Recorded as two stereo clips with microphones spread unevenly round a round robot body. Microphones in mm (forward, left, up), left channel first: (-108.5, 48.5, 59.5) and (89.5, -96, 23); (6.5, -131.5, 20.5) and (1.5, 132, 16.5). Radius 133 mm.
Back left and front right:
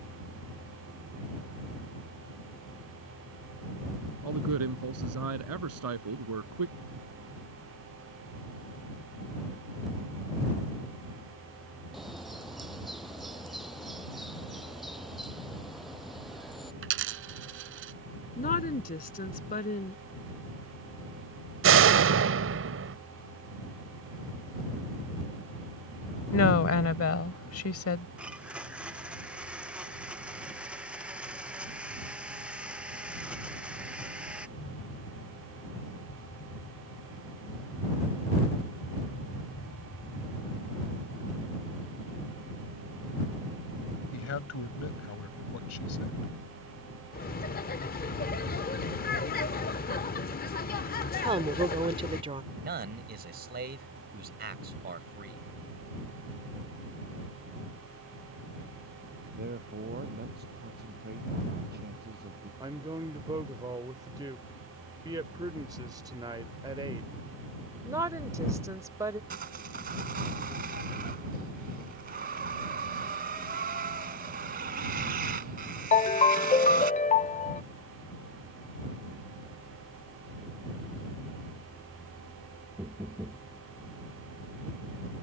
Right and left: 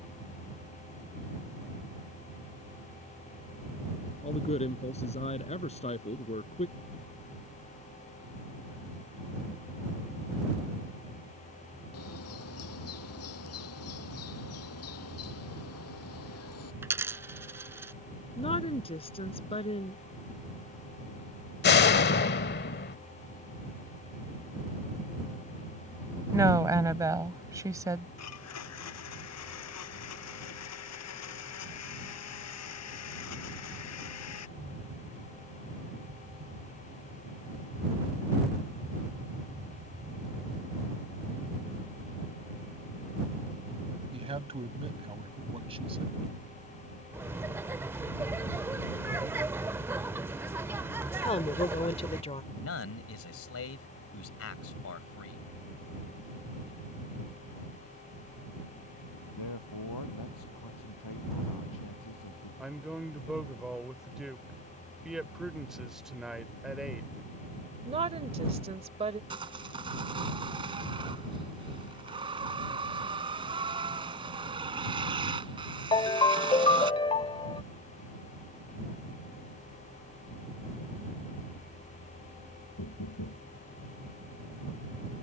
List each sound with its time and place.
4.2 s a man speaking: 25° right
11.9 s a bird: 125° right
16.8 s a dropped coin: 10° left
18.4 s a woman speaking: 160° right
21.6 s a door slam: 45° right
26.3 s a woman speaking: 165° left
28.2 s a blender: 120° right
34.6 s an explosion: 135° left
44.1 s a man speaking: 160° left
47.1 s laughter: 160° left
51.2 s a woman speaking: 45° right
52.5 s a man speaking: 70° right
59.4 s a man speaking: 85° right
62.6 s a man speaking: 5° left
67.8 s a woman speaking: 30° left
69.3 s sawing: 20° left
75.9 s a ringtone: 155° right
82.8 s knocking: 120° right